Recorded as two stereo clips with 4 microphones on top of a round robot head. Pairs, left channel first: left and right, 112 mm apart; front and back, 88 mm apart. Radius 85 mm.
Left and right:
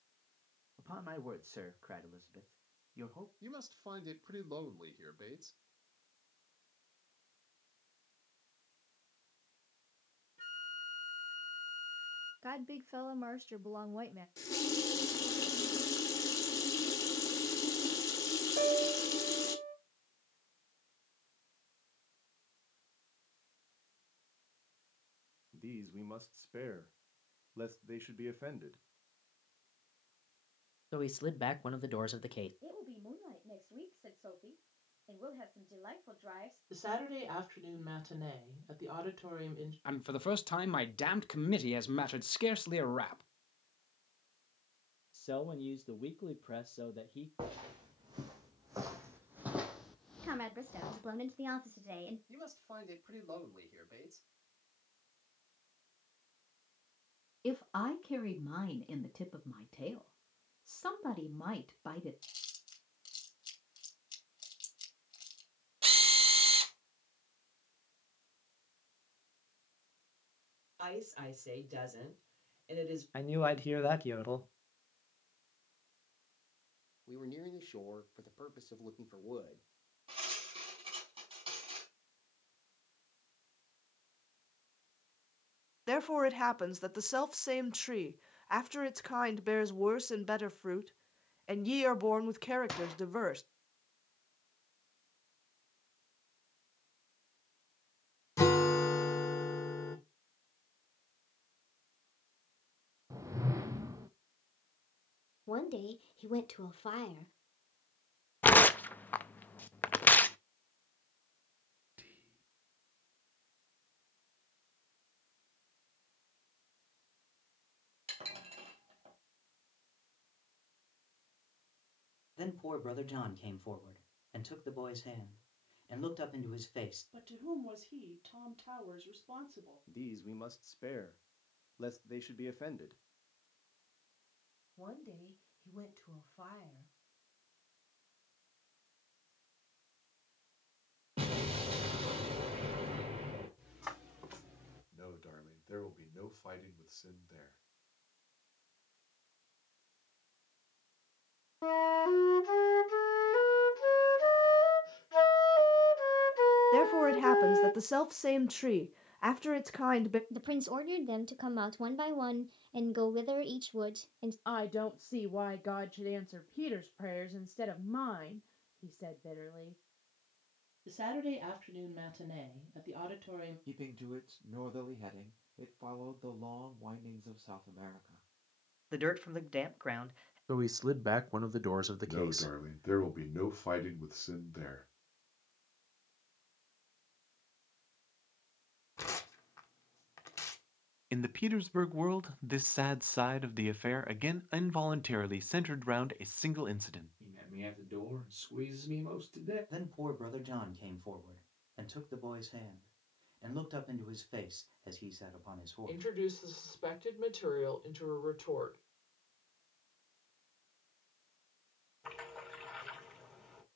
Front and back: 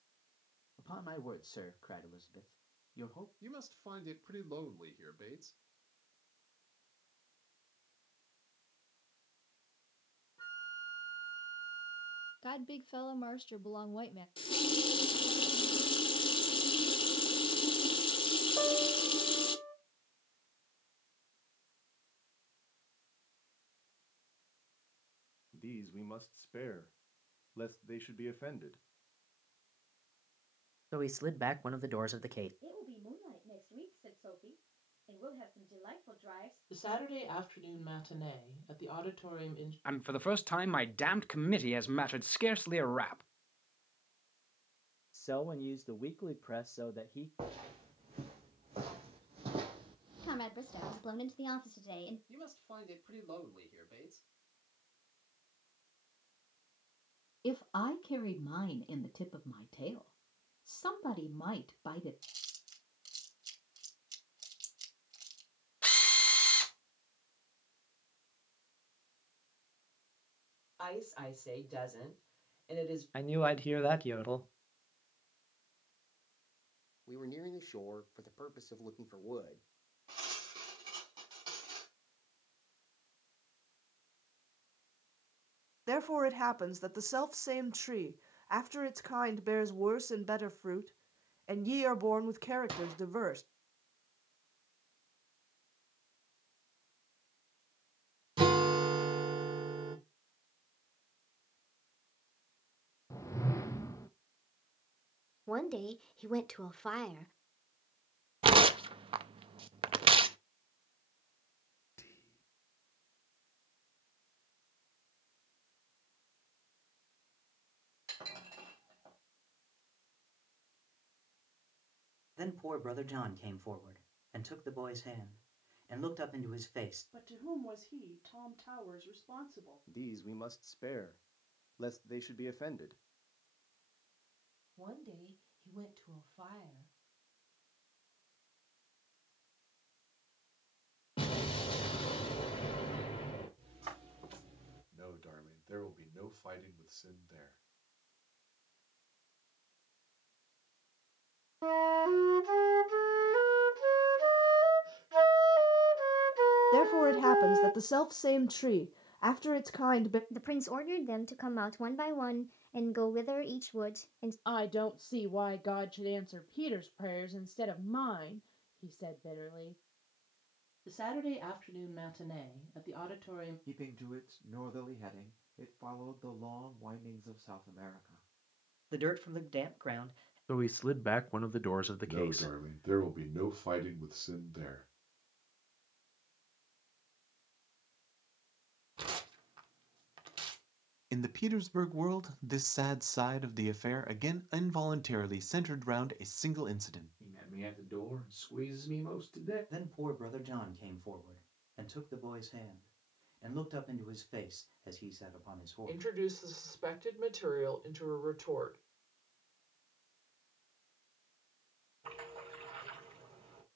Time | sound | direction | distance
0.8 | a man speaking | 25° right | 1.1 m
3.4 | a man speaking | 140° right | 1.3 m
10.4 | a flute | 70° right | 1.1 m
12.4 | a woman speaking | 25° right | 0.6 m
14.4 | a running tap | 20° left | 0.8 m
18.6 | a piano | 85° right | 0.6 m
25.5 | a man speaking | 45° right | 1.0 m
30.9 | a man speaking | 125° left | 0.8 m
32.6 | a woman speaking | 150° right | 1.6 m
36.7 | a woman speaking | 25° right | 2.5 m
39.9 | a man speaking | 70° left | 0.8 m
45.1 | a man speaking | 60° left | 0.6 m
47.4 | footsteps | 135° right | 2.5 m
50.2 | a woman speaking | 20° right | 1.4 m
52.3 | a man speaking | 150° right | 4 m
57.4 | a woman speaking | 10° left | 1.0 m
62.2 | chewing | 140° left | 2.5 m
65.8 | a drill | 75° right | 0.8 m
70.8 | a woman speaking | 95° right | 4 m
73.1 | a man speaking | 50° left | 0.8 m
77.1 | a man speaking | 40° left | 1.0 m
80.1 | cutlery clinking | 125° right | 4 m
85.9 | a woman speaking | 175° right | 0.8 m
92.7 | a gunshot | 175° left | 1.9 m
98.4 | a guitar | 155° left | 2.5 m
103.1 | a whoosh | 40° right | 0.7 m
105.5 | a woman speaking | 80° left | 1.3 m
108.4 | tearing paper | 165° left | 0.6 m
112.0 | whispering | 25° right | 0.6 m
118.1 | dishes clattering | 115° right | 3.5 m
122.4 | a man speaking | 125° left | 2.5 m
127.1 | a woman speaking | 115° right | 2.5 m
129.9 | a man speaking | 35° left | 0.9 m
134.8 | a woman speaking | 155° left | 3.5 m
141.2 | an explosion | 40° right | 1.9 m
143.6 | footsteps | 170° right | 5 m
144.9 | a man speaking | 145° left | 2.5 m
151.6 | a flute | 145° left | 0.6 m
156.7 | a woman speaking | 5° right | 0.5 m
160.3 | a woman speaking | 55° right | 0.6 m
164.4 | a woman speaking | 25° left | 0.6 m
170.9 | a woman speaking | 85° right | 1.6 m
173.7 | a man speaking | 115° right | 1.3 m
178.9 | a man speaking | 170° right | 1.3 m
180.5 | a man speaking | 60° right | 0.6 m
182.1 | a man speaking | 160° left | 1.6 m
189.0 | tearing paper | 155° left | 1.5 m
191.1 | a man speaking | 160° right | 0.8 m
197.2 | a man speaking | 80° right | 2.5 m
199.7 | a man speaking | 135° right | 2.5 m
205.9 | a woman speaking | 130° left | 3 m
212.0 | a splash | straight behind | 4 m